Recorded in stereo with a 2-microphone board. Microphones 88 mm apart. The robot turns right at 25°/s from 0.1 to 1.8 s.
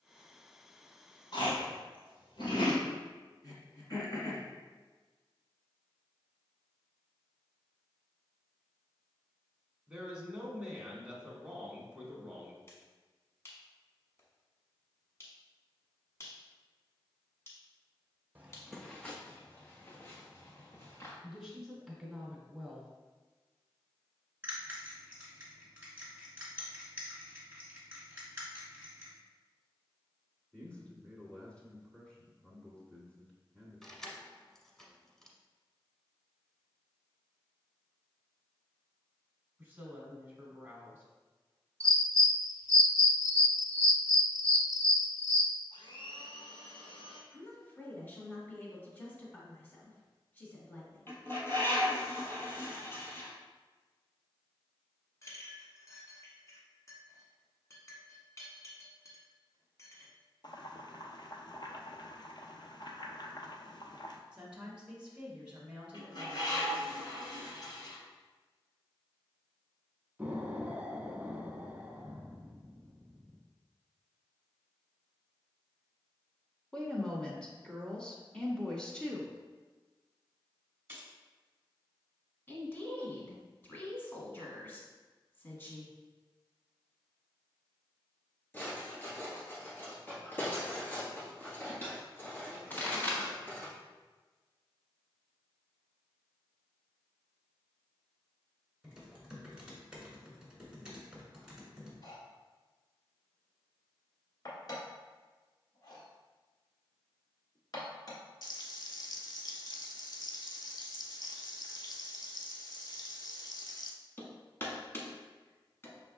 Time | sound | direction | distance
1.3 | chewing | 55° left (ahead or behind) | 2 m
3.4 | throat clearing | 45° left (ahead or behind) | 1.7 m
9.9 | a man speaking | 10° right (ahead or behind) | 1.3 m
12.7 | a finger snap | 30° left (ahead or behind) | 1.1 m
18.4 | footsteps | 20° right (ahead or behind) | 0.6 m
21.2 | a woman speaking | 10° right (ahead or behind) | 1.1 m
24.4 | a bell | 20° right (ahead or behind) | 1.7 m
30.5 | a man speaking | 15° left (ahead or behind) | 1.9 m
33.8 | keys jangling | 5° left (ahead or behind) | 0.9 m
39.6 | a woman speaking | 25° right (ahead or behind) | 1.1 m
41.8 | a bird | 40° right (ahead or behind) | 0.5 m
45.7 | a blender | 75° left (ahead or behind) | 1.1 m
47.3 | a woman speaking | 20° left (ahead or behind) | 1.3 m
51.1 | a bird | 25° left (ahead or behind) | 1.0 m
55.2 | a clink | 35° left (ahead or behind) | 1.2 m
60.4 | boiling | 55° left (ahead or behind) | 0.6 m
64.3 | a woman speaking | 15° right (ahead or behind) | 1.4 m
65.9 | a bird | 50° left (ahead or behind) | 1.9 m
70.2 | an explosion | 20° right (ahead or behind) | 0.6 m
76.7 | a woman speaking | 10° left (ahead or behind) | 1.1 m
80.9 | keys jangling | 25° right (ahead or behind) | 1.0 m
82.5 | a woman speaking | 25° left (ahead or behind) | 1.3 m
88.5 | a drawer | 20° left (ahead or behind) | 1.6 m
92.7 | a pop | 20° left (ahead or behind) | 1.5 m
98.8 | typing on a keyboard | 10° right (ahead or behind) | 1.4 m
102.0 | cutlery clinking | 50° left (ahead or behind) | 1.3 m
108.4 | frying | 50° left (ahead or behind) | 0.6 m
114.2 | hammering | 25° left (ahead or behind) | 0.8 m